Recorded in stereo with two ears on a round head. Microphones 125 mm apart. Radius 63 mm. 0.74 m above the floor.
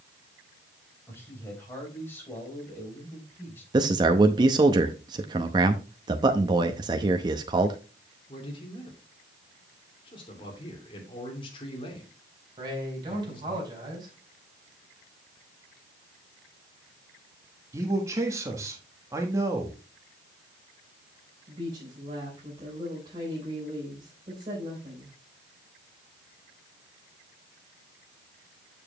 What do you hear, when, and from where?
1.1 s a man speaking: 15° left (ahead or behind), 3.5 m
3.7 s a man speaking: 30° right (ahead or behind), 0.7 m
8.3 s a man speaking: 40° left (ahead or behind), 2.5 m
12.6 s a man speaking: 30° right (ahead or behind), 4 m
17.7 s a man speaking: 20° right (ahead or behind), 1.5 m
21.5 s a woman speaking: 35° right (ahead or behind), 3.5 m